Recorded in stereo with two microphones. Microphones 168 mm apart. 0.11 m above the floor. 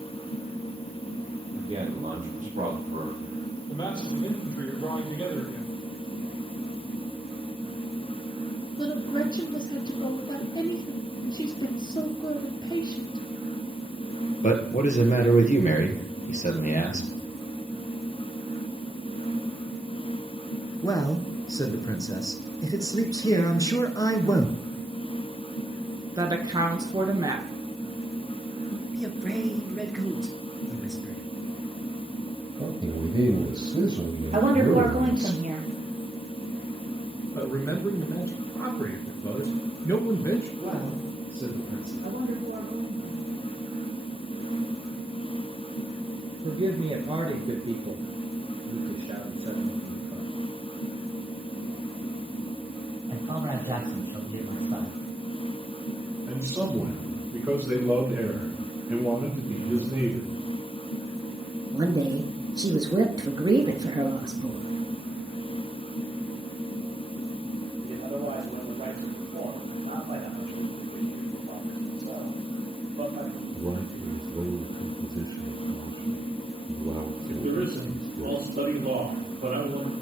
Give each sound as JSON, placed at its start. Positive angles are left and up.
{"t": 1.6, "sound": "a man speaking", "side_deg": -35, "distance_m": 4.0}
{"t": 3.7, "sound": "a man speaking", "side_deg": 30, "distance_m": 3.0}
{"t": 8.8, "sound": "a woman speaking", "side_deg": 25, "distance_m": 1.5}
{"t": 14.4, "sound": "a man speaking", "side_deg": 50, "distance_m": 1.7}
{"t": 20.8, "sound": "a man speaking", "side_deg": 20, "distance_m": 1.1}
{"t": 26.2, "sound": "a woman speaking", "side_deg": -25, "distance_m": 1.4}
{"t": 28.7, "sound": "a man speaking", "side_deg": 5, "distance_m": 1.6}
{"t": 32.6, "sound": "a man speaking", "side_deg": -25, "distance_m": 2.0}
{"t": 34.3, "sound": "a woman speaking", "side_deg": -50, "distance_m": 2.0}
{"t": 37.4, "sound": "a man speaking", "side_deg": 15, "distance_m": 1.2}
{"t": 40.6, "sound": "a man speaking", "side_deg": -10, "distance_m": 3.0}
{"t": 42.0, "sound": "a woman speaking", "side_deg": -75, "distance_m": 6.0}
{"t": 46.4, "sound": "a man speaking", "side_deg": -35, "distance_m": 1.5}
{"t": 53.1, "sound": "a man speaking", "side_deg": -30, "distance_m": 5.5}
{"t": 56.3, "sound": "a man speaking", "side_deg": -15, "distance_m": 4.5}
{"t": 61.7, "sound": "a woman speaking", "side_deg": -25, "distance_m": 1.4}
{"t": 67.8, "sound": "a man speaking", "side_deg": -45, "distance_m": 7.0}
{"t": 73.5, "sound": "a man speaking", "side_deg": -25, "distance_m": 1.6}
{"t": 77.3, "sound": "a man speaking", "side_deg": -60, "distance_m": 6.0}